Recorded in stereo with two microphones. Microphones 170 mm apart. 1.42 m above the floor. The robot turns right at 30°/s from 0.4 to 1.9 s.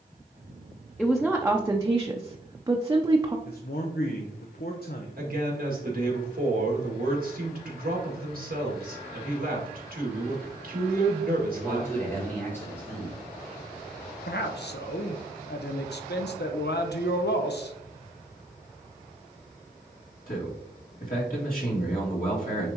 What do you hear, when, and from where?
1.0 s a woman speaking: 5° left (ahead or behind), 0.5 m; by 3.4 s 20° right (ahead or behind), 0.5 m
3.5 s a man speaking: 65° left (ahead or behind), 0.8 m
5.2 s a man speaking: 60° right (ahead or behind), 2 m
11.5 s a man speaking: 5° left (ahead or behind), 2.5 m
14.3 s a man speaking: 80° left, 0.9 m
20.3 s a man speaking: 55° left (ahead or behind), 2.5 m